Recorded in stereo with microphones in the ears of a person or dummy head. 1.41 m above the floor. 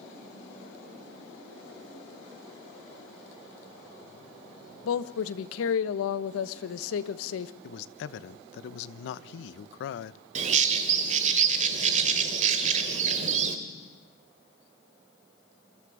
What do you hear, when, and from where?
4.8 s a woman speaking: 80° left, 1.3 m
7.6 s a man speaking: 70° left (ahead or behind), 0.9 m
10.3 s a bird: 40° right (ahead or behind), 1.7 m